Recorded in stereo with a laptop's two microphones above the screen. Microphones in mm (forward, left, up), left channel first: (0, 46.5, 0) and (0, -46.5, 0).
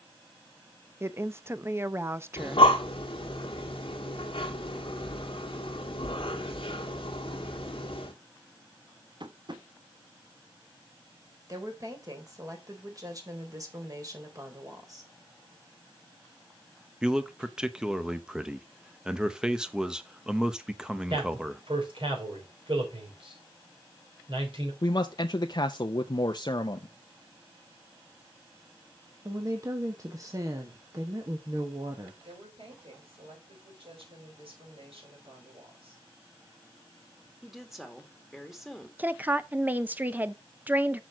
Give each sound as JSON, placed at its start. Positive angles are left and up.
{"t": 1.0, "sound": "a woman speaking", "side_deg": -25, "distance_m": 0.7}
{"t": 2.4, "sound": "breathing", "side_deg": 65, "distance_m": 1.4}
{"t": 9.2, "sound": "tapping", "side_deg": -55, "distance_m": 1.0}
{"t": 11.5, "sound": "a woman speaking", "side_deg": -40, "distance_m": 3.5}
{"t": 17.0, "sound": "a man speaking", "side_deg": -10, "distance_m": 0.6}
{"t": 21.1, "sound": "a man speaking", "side_deg": -65, "distance_m": 5.0}
{"t": 24.8, "sound": "a man speaking", "side_deg": 45, "distance_m": 0.6}
{"t": 29.2, "sound": "a woman speaking", "side_deg": -35, "distance_m": 1.3}
{"t": 32.2, "sound": "a woman speaking", "side_deg": -70, "distance_m": 5.5}
{"t": 37.4, "sound": "a woman speaking", "side_deg": 0, "distance_m": 2.0}
{"t": 39.0, "sound": "a woman speaking", "side_deg": -20, "distance_m": 0.7}